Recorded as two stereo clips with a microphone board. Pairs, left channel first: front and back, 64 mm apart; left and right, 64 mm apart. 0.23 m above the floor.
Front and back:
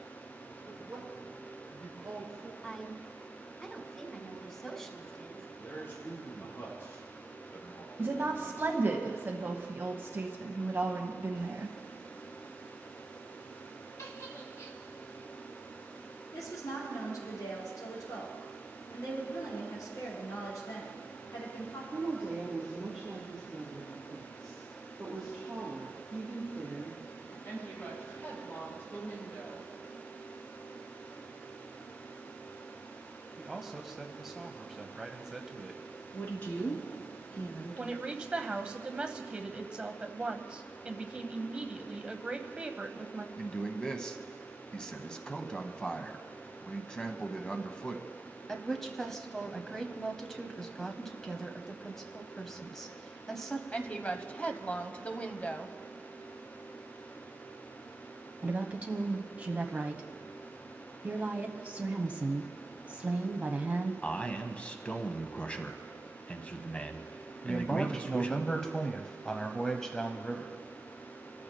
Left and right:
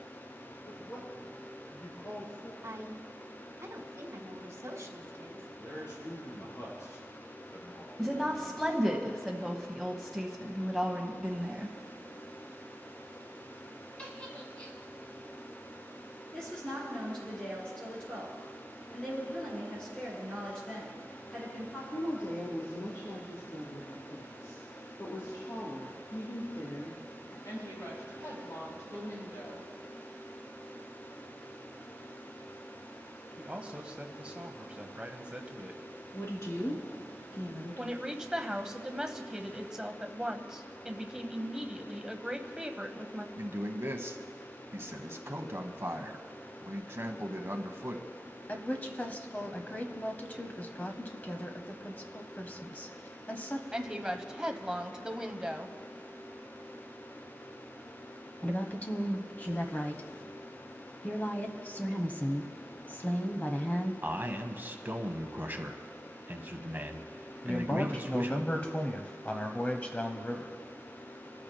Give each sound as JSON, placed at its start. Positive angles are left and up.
{"t": 0.6, "sound": "a man speaking", "azimuth_deg": 100, "distance_m": 5.5}
{"t": 2.6, "sound": "a woman speaking", "azimuth_deg": -80, "distance_m": 2.0}
{"t": 5.6, "sound": "a man speaking", "azimuth_deg": 50, "distance_m": 4.5}
{"t": 8.0, "sound": "a woman speaking", "azimuth_deg": 175, "distance_m": 1.2}
{"t": 14.0, "sound": "a giggle", "azimuth_deg": 20, "distance_m": 1.8}
{"t": 16.3, "sound": "a woman speaking", "azimuth_deg": 15, "distance_m": 5.5}
{"t": 21.9, "sound": "a woman speaking", "azimuth_deg": 95, "distance_m": 4.0}
{"t": 27.4, "sound": "a woman speaking", "azimuth_deg": 55, "distance_m": 6.5}
{"t": 33.4, "sound": "a man speaking", "azimuth_deg": -105, "distance_m": 1.0}
{"t": 36.1, "sound": "a woman speaking", "azimuth_deg": 50, "distance_m": 3.0}
{"t": 37.8, "sound": "a woman speaking", "azimuth_deg": -150, "distance_m": 1.0}
{"t": 43.4, "sound": "a man speaking", "azimuth_deg": -70, "distance_m": 1.3}
{"t": 48.5, "sound": "a woman speaking", "azimuth_deg": 75, "distance_m": 1.2}
{"t": 53.7, "sound": "a woman speaking", "azimuth_deg": -30, "distance_m": 1.0}
{"t": 58.4, "sound": "a woman speaking", "azimuth_deg": 130, "distance_m": 1.1}
{"t": 64.0, "sound": "a man speaking", "azimuth_deg": -55, "distance_m": 1.2}
{"t": 67.4, "sound": "a man speaking", "azimuth_deg": 65, "distance_m": 1.0}